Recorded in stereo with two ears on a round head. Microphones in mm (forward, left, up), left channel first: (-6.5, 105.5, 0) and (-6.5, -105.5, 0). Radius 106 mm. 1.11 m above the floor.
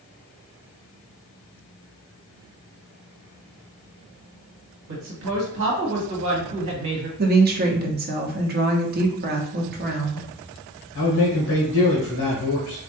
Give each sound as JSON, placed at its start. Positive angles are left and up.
{"t": 4.9, "sound": "a woman speaking", "side_deg": -60, "distance_m": 1.6}
{"t": 7.2, "sound": "a woman speaking", "side_deg": -45, "distance_m": 0.9}
{"t": 10.9, "sound": "a man speaking", "side_deg": 55, "distance_m": 1.2}